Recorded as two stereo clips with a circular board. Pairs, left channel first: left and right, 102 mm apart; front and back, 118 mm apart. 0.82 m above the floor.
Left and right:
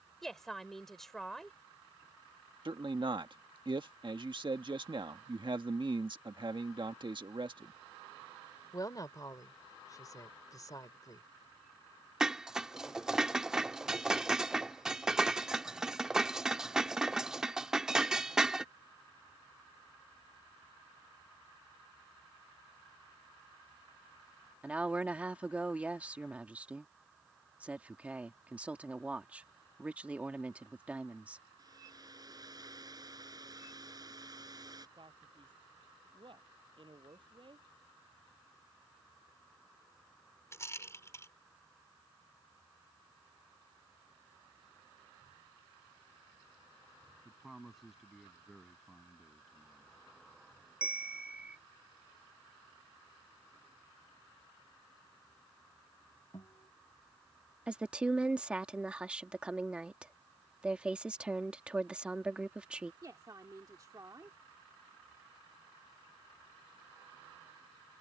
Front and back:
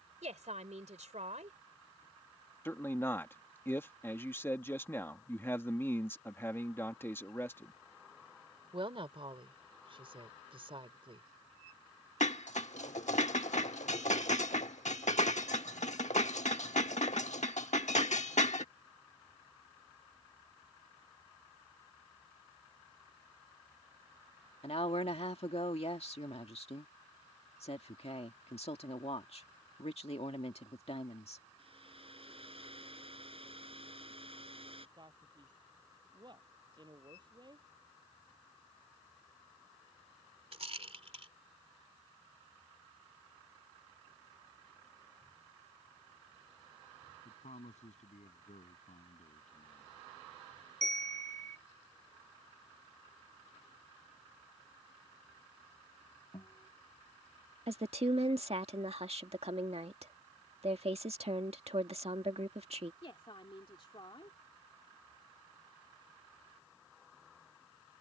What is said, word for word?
Yes, I mean to try. Certainly not, if, as you said just now, you have the means of having Dantes arrested. Well now, Polly, she said decidedly. An hour and a half ago, yes, Your Majesty, said Fouquet, consulting a watch, richly ornamented with diamonds. Socrates, what, in a worse way? It promises to be a very fine day tomorrow. As the two men sat in the hush of the coming night, their faces turned toward the somber group of trees. Yes, I mean to try.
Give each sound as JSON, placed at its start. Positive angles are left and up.
{"t": 0.2, "sound": "a woman speaking", "azimuth_deg": 175}
{"t": 2.6, "sound": "a man speaking", "azimuth_deg": -65}
{"t": 8.7, "sound": "a woman speaking", "azimuth_deg": 140}
{"t": 12.2, "sound": "dishes clattering", "azimuth_deg": -5}
{"t": 24.6, "sound": "a woman speaking", "azimuth_deg": -15}
{"t": 31.6, "sound": "a hair dryer", "azimuth_deg": -140}
{"t": 35.0, "sound": "a man speaking", "azimuth_deg": -130}
{"t": 40.5, "sound": "a rattle", "azimuth_deg": 150}
{"t": 47.2, "sound": "a man speaking", "azimuth_deg": 0}
{"t": 50.8, "sound": "a bell", "azimuth_deg": -170}
{"t": 56.3, "sound": "a guitar", "azimuth_deg": 50}
{"t": 57.7, "sound": "a woman speaking", "azimuth_deg": -170}
{"t": 63.0, "sound": "a woman speaking", "azimuth_deg": -40}